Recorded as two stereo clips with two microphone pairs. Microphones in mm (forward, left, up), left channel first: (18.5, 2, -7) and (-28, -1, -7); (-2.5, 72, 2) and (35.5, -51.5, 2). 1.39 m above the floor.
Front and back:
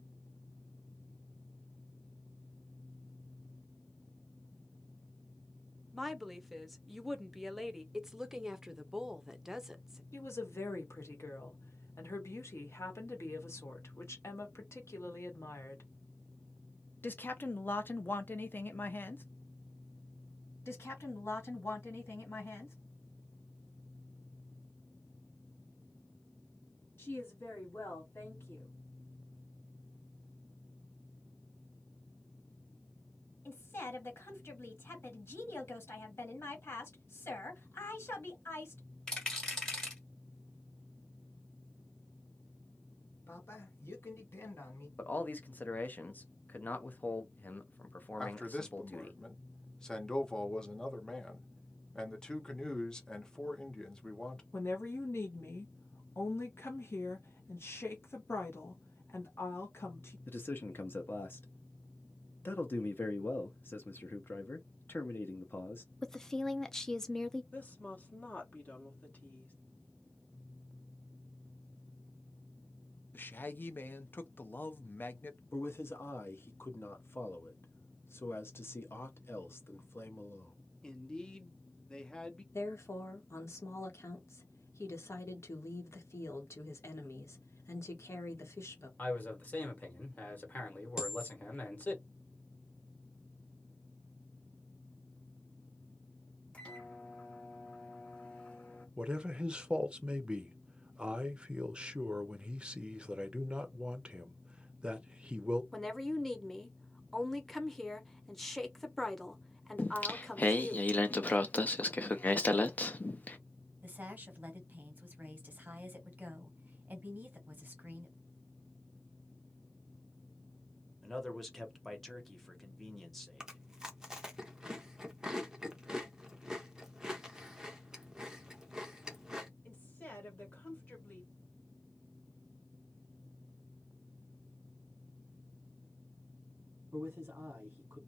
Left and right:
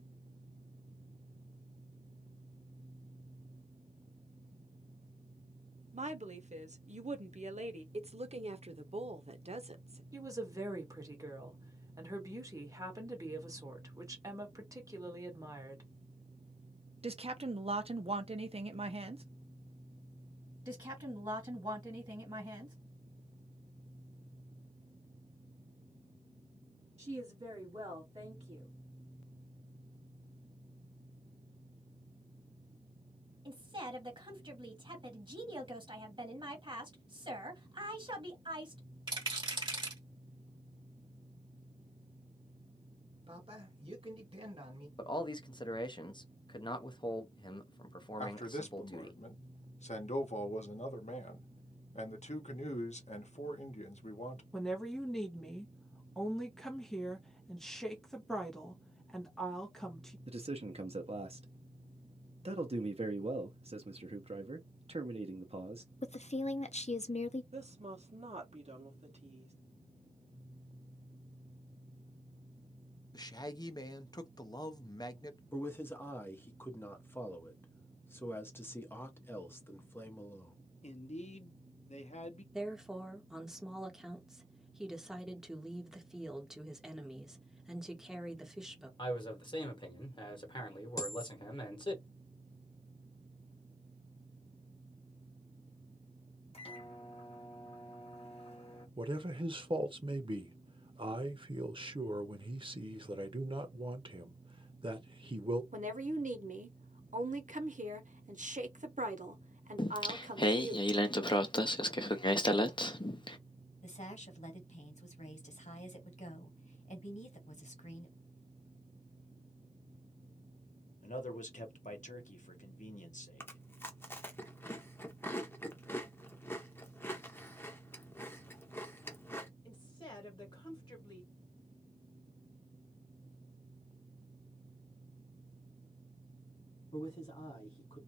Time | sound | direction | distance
5.9 | a woman speaking | 90° right | 0.7 m
7.9 | a woman speaking | 95° right | 0.5 m
10.1 | a woman speaking | 10° right | 1.2 m
17.0 | a woman speaking | 35° right | 0.5 m
20.6 | a woman speaking | 20° right | 1.6 m
27.0 | a woman speaking | 35° right | 1.3 m
33.5 | a woman speaking | 20° right | 1.6 m
39.1 | a rattle | 70° right | 1.4 m
43.3 | a man speaking | 25° right | 1.5 m
45.0 | a man speaking | 55° left | 0.6 m
48.2 | a man speaking | 80° left | 0.8 m
54.5 | a woman speaking | 20° left | 0.7 m
60.3 | a man speaking | 35° right | 0.6 m
66.0 | a woman speaking | 85° left | 0.5 m
67.5 | a woman speaking | 45° right | 0.8 m
73.1 | a man speaking | 50° left | 0.6 m
75.5 | a man speaking | 35° left | 0.8 m
80.8 | a man speaking | 75° left | 0.7 m
82.5 | a woman speaking | 15° left | 1.0 m
89.0 | a man speaking | 55° left | 1.2 m
91.0 | a dropped coin | 130° left | 0.7 m
96.5 | a microwave | 70° left | 1.0 m
99.0 | a man speaking | 110° right | 0.5 m
105.7 | a woman speaking | 80° right | 0.8 m
109.8 | singing | 55° left | 0.5 m
113.8 | a woman speaking | 130° left | 1.0 m
121.0 | a man speaking | 90° left | 0.9 m
123.4 | chewing | 140° left | 0.6 m
129.7 | a woman speaking | 55° left | 1.3 m
136.9 | a man speaking | 150° left | 0.8 m